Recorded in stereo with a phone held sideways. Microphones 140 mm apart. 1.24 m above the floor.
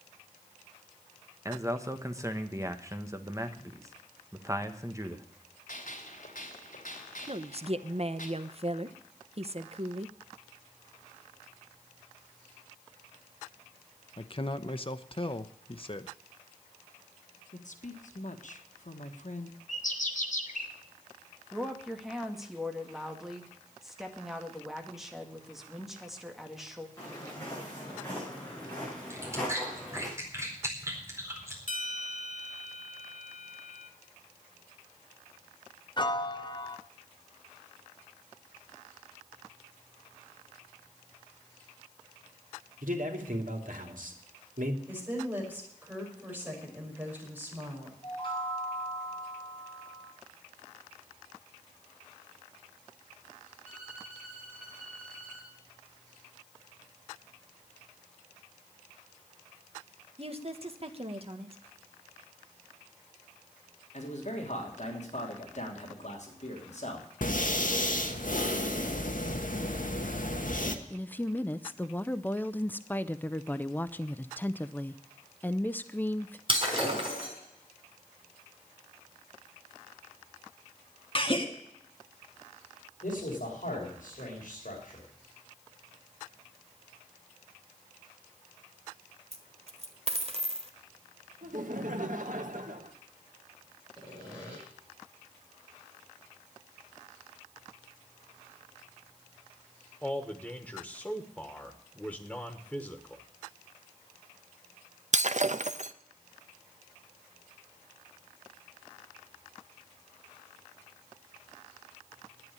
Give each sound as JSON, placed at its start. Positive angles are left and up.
{"t": 1.4, "sound": "a man speaking", "side_deg": -20, "distance_m": 1.2}
{"t": 5.7, "sound": "a gunshot", "side_deg": 75, "distance_m": 3.0}
{"t": 7.3, "sound": "a woman speaking", "side_deg": -50, "distance_m": 0.8}
{"t": 14.2, "sound": "a man speaking", "side_deg": 40, "distance_m": 0.6}
{"t": 17.5, "sound": "a woman speaking", "side_deg": 65, "distance_m": 1.4}
{"t": 19.7, "sound": "a bird", "side_deg": 65, "distance_m": 1.4}
{"t": 21.5, "sound": "a woman speaking", "side_deg": 0, "distance_m": 2.0}
{"t": 27.0, "sound": "footsteps", "side_deg": 25, "distance_m": 8.5}
{"t": 29.1, "sound": "chewing", "side_deg": -20, "distance_m": 4.5}
{"t": 31.7, "sound": "a bell", "side_deg": 75, "distance_m": 1.7}
{"t": 36.0, "sound": "a piano", "side_deg": 35, "distance_m": 0.9}
{"t": 42.8, "sound": "a man speaking", "side_deg": -70, "distance_m": 2.5}
{"t": 44.9, "sound": "a woman speaking", "side_deg": -10, "distance_m": 5.5}
{"t": 48.0, "sound": "a chime", "side_deg": 35, "distance_m": 4.5}
{"t": 53.6, "sound": "a violin", "side_deg": 15, "distance_m": 8.0}
{"t": 60.2, "sound": "a woman speaking", "side_deg": -45, "distance_m": 1.6}
{"t": 63.9, "sound": "a man speaking", "side_deg": 60, "distance_m": 3.5}
{"t": 67.2, "sound": "breathing", "side_deg": 75, "distance_m": 1.2}
{"t": 70.9, "sound": "a woman speaking", "side_deg": 15, "distance_m": 0.5}
{"t": 76.5, "sound": "breaking glass", "side_deg": -35, "distance_m": 5.0}
{"t": 81.2, "sound": "a gasp", "side_deg": 40, "distance_m": 1.9}
{"t": 83.0, "sound": "a man speaking", "side_deg": 75, "distance_m": 4.0}
{"t": 89.3, "sound": "a dropped coin", "side_deg": -45, "distance_m": 1.5}
{"t": 91.4, "sound": "laughter", "side_deg": -70, "distance_m": 1.9}
{"t": 94.0, "sound": "sawing", "side_deg": 30, "distance_m": 8.5}
{"t": 100.0, "sound": "a man speaking", "side_deg": 10, "distance_m": 1.2}
{"t": 105.1, "sound": "breaking glass", "side_deg": -60, "distance_m": 0.6}